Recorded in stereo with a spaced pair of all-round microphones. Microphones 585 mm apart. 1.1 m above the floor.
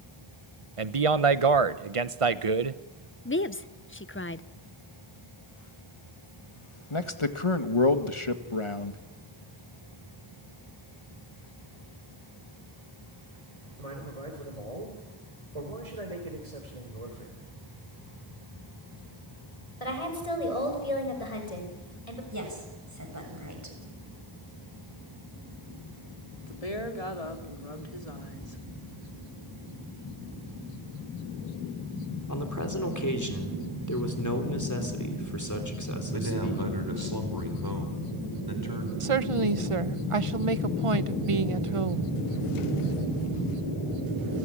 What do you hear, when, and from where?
0.8 s a man speaking: 65° right (ahead or behind), 1.0 m
3.2 s a woman speaking: 20° left (ahead or behind), 0.7 m
6.9 s a man speaking: 55° left (ahead or behind), 1.6 m
13.8 s a man speaking: 85° right, 3.5 m
19.8 s a woman speaking: 65° left (ahead or behind), 6 m
22.3 s a woman speaking: 30° right (ahead or behind), 7 m
26.4 s a woman speaking: 80° left, 3 m
32.3 s a man speaking: 30° left (ahead or behind), 3.5 m
36.1 s a man speaking: 40° right (ahead or behind), 4.5 m
39.0 s a woman speaking: 60° right (ahead or behind), 0.8 m